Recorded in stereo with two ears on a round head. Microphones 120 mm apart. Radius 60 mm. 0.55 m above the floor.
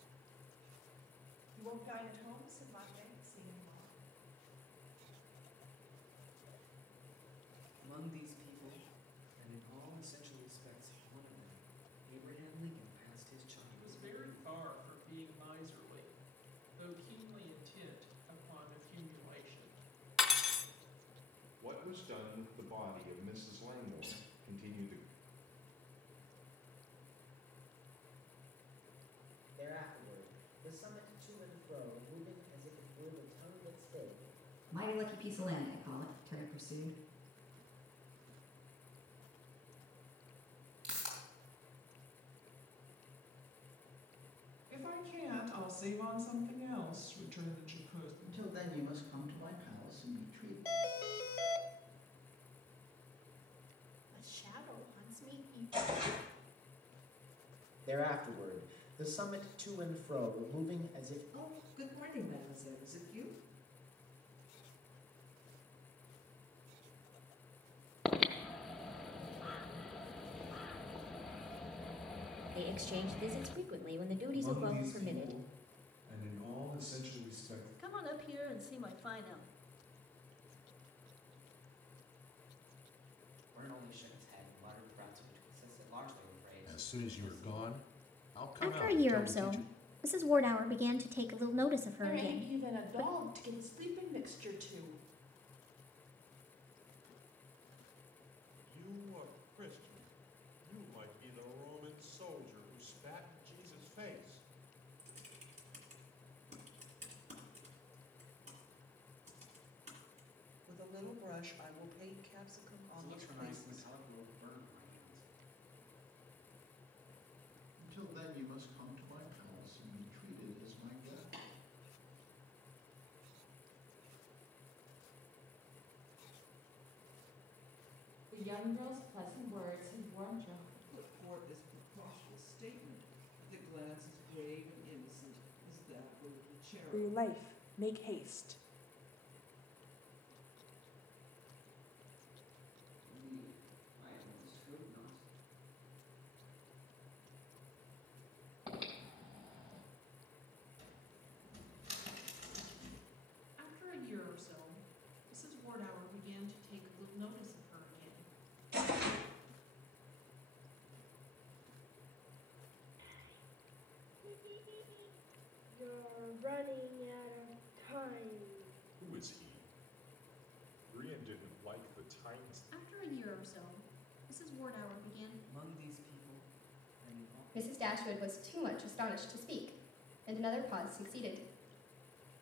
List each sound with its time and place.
1.6 s a woman speaking: 50° right (ahead or behind), 3 m; by 3.9 s 70° right (ahead or behind), 4.5 m
7.8 s a man speaking: 50° right (ahead or behind), 2 m
13.7 s a woman speaking: 60° right (ahead or behind), 3 m
20.2 s cutlery clinking: centre (ahead or behind), 0.6 m
21.6 s a man speaking: 55° right (ahead or behind), 1.3 m
24.0 s a guitar: 45° right (ahead or behind), 3 m
29.6 s a man speaking: 55° right (ahead or behind), 2 m
34.7 s a woman speaking: 25° right (ahead or behind), 3.5 m
40.8 s a pop: 55° right (ahead or behind), 3.5 m
44.7 s a woman speaking: 50° right (ahead or behind), 4 m
48.2 s a man speaking: 70° right (ahead or behind), 7 m
50.6 s a doorbell: 20° left (ahead or behind), 1.1 m
54.1 s a woman speaking: 30° right (ahead or behind), 1.8 m
55.7 s tearing paper: 35° right (ahead or behind), 2 m
57.9 s a man speaking: 40° right (ahead or behind), 2 m
61.3 s a woman speaking: 60° right (ahead or behind), 6 m
68.0 s breathing: centre (ahead or behind), 0.6 m
72.5 s a woman speaking: 55° right (ahead or behind), 1.5 m
74.3 s a man speaking: 45° right (ahead or behind), 3.5 m
77.8 s a woman speaking: 5° right (ahead or behind), 1.4 m
83.5 s a man speaking: 65° right (ahead or behind), 3 m
86.7 s a man speaking: 25° left (ahead or behind), 1.1 m
88.6 s a woman speaking: 20° right (ahead or behind), 0.6 m
92.0 s a woman speaking: 55° right (ahead or behind), 1.9 m
98.7 s a man speaking: 45° right (ahead or behind), 2 m
105.0 s typing on a keyboard: 55° right (ahead or behind), 2.5 m
110.7 s a woman speaking: 60° right (ahead or behind), 2 m
113.0 s a man speaking: 70° right (ahead or behind), 3.5 m
117.8 s a man speaking: 70° right (ahead or behind), 3.5 m
121.3 s tapping: 75° right (ahead or behind), 6 m
128.3 s a woman speaking: 25° right (ahead or behind), 1.8 m
130.8 s a woman speaking: 50° right (ahead or behind), 4 m
136.9 s a woman speaking: 20° left (ahead or behind), 0.7 m
143.0 s a man speaking: 75° right (ahead or behind), 6.5 m
148.7 s breathing: 40° right (ahead or behind), 4 m
150.8 s a cupboard door: 50° right (ahead or behind), 3 m
153.6 s a woman speaking: 65° right (ahead or behind), 3.5 m
158.7 s tearing paper: 75° right (ahead or behind), 1.9 m
163.0 s a child speaking: 25° right (ahead or behind), 0.9 m
169.0 s a man speaking: 45° right (ahead or behind), 1.7 m
172.7 s a woman speaking: 25° left (ahead or behind), 1.4 m
175.5 s a man speaking: 40° right (ahead or behind), 3 m
177.5 s a woman speaking: 40° right (ahead or behind), 3 m